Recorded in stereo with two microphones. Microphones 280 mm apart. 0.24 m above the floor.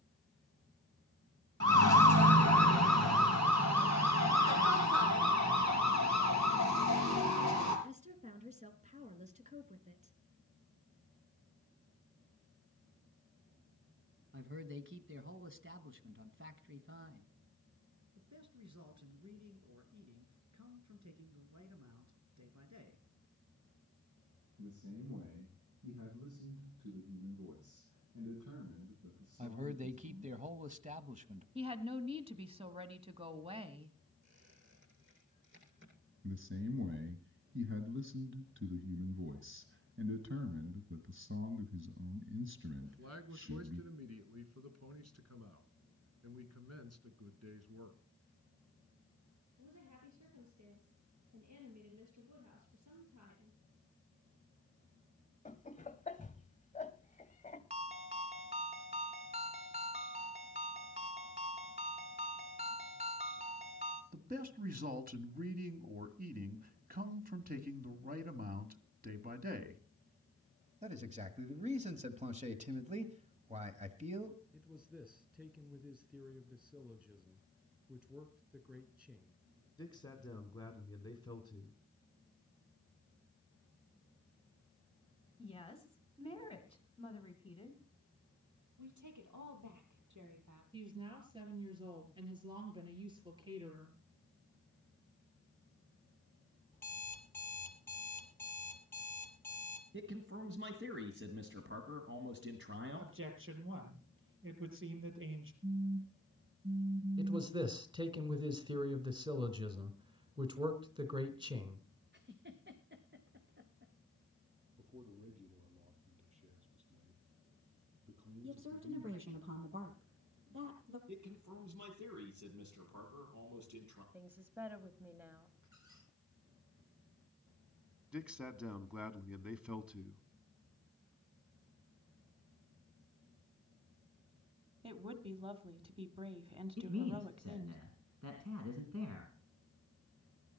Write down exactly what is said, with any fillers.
Esther found herself powerless to cope with it. I've heard they keep their whole establishment on factory time. The best results in reading or eating come from taking the right amount day by day. In the same way, he had listened to the human voice and determined that the song I've heard they keep their whole establishment. He had no need to be so ready to go away. In the same way, he had listened to the human voice and determined that the song of his own instrument the flag was hoisted be... immediately for the ponies to come out, and we commenced a good day's work. It was a happy circumstance, and animated Mister Woodhouse for some time. The best results in reading or eating come from taking the right amount day by day. That is exactly the reason, said Planchet timidly, why I feel... It was this, taken with his theory of the syllogism, which worked the great chain. Dick sat down gladly, and they fell to. Yes, merit, Mother repeated. We take it all back, Jerry Fowler. He is now seven years old and has long been a useful caterer. It confirms my theory, said Mister Parker, almost in triumph. Objection one. It would seem that Angel... It was this, taken with his theory of the syllogism, which worked the great chain. Before the regular alarm from Duchesse was laid, the claims... He observed an abrasion upon the bark. That looked... It confirms my theory, said Mister Parker, almost in triumph. Things is better with me now. Dick sat down gladly, and they fell to. It would be lovely to be brave and do heroic things. That, that Tad isn't there.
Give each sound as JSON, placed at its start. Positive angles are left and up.
{"t": 1.6, "sound": "a siren", "side_deg": -55, "distance_m": 3.0}
{"t": 7.8, "sound": "a woman speaking", "side_deg": -25, "distance_m": 2.5}
{"t": 14.3, "sound": "a man speaking", "side_deg": -40, "distance_m": 1.8}
{"t": 18.1, "sound": "a man speaking", "side_deg": -70, "distance_m": 4.0}
{"t": 24.6, "sound": "a man speaking", "side_deg": -85, "distance_m": 9.0}
{"t": 29.4, "sound": "a man speaking", "side_deg": -25, "distance_m": 1.1}
{"t": 31.6, "sound": "a woman speaking", "side_deg": -20, "distance_m": 1.7}
{"t": 34.2, "sound": "a squeak", "side_deg": -40, "distance_m": 9.5}
{"t": 36.2, "sound": "a man speaking", "side_deg": -40, "distance_m": 1.6}
{"t": 42.8, "sound": "a man speaking", "side_deg": -55, "distance_m": 3.0}
{"t": 49.6, "sound": "a woman speaking", "side_deg": -65, "distance_m": 4.0}
{"t": 55.5, "sound": "laughter", "side_deg": 25, "distance_m": 1.0}
{"t": 57.7, "sound": "a ringtone", "side_deg": -25, "distance_m": 2.0}
{"t": 64.1, "sound": "a man speaking", "side_deg": -30, "distance_m": 2.0}
{"t": 70.8, "sound": "a man speaking", "side_deg": -25, "distance_m": 1.6}
{"t": 74.5, "sound": "a man speaking", "side_deg": -5, "distance_m": 3.5}
{"t": 79.8, "sound": "a man speaking", "side_deg": 15, "distance_m": 2.0}
{"t": 85.4, "sound": "a woman speaking", "side_deg": 20, "distance_m": 1.7}
{"t": 88.8, "sound": "a woman speaking", "side_deg": -75, "distance_m": 5.5}
{"t": 90.7, "sound": "a woman speaking", "side_deg": -15, "distance_m": 5.5}
{"t": 96.7, "sound": "an alarm clock", "side_deg": 5, "distance_m": 4.0}
{"t": 99.9, "sound": "a man speaking", "side_deg": -40, "distance_m": 1.8}
{"t": 102.9, "sound": "a man speaking", "side_deg": -45, "distance_m": 6.5}
{"t": 105.6, "sound": "a phone buzzing", "side_deg": -30, "distance_m": 0.6}
{"t": 107.2, "sound": "a man speaking", "side_deg": -15, "distance_m": 3.0}
{"t": 112.1, "sound": "a giggle", "side_deg": -35, "distance_m": 3.0}
{"t": 114.8, "sound": "a man speaking", "side_deg": -25, "distance_m": 5.5}
{"t": 118.4, "sound": "a woman speaking", "side_deg": -45, "distance_m": 8.0}
{"t": 121.1, "sound": "a man speaking", "side_deg": -80, "distance_m": 6.5}
{"t": 124.1, "sound": "a woman speaking", "side_deg": -5, "distance_m": 1.0}
{"t": 125.6, "sound": "a squeak", "side_deg": -80, "distance_m": 6.5}
{"t": 128.1, "sound": "a man speaking", "side_deg": -5, "distance_m": 1.5}
{"t": 134.8, "sound": "a woman speaking", "side_deg": -20, "distance_m": 2.0}
{"t": 136.8, "sound": "a man speaking", "side_deg": -60, "distance_m": 2.5}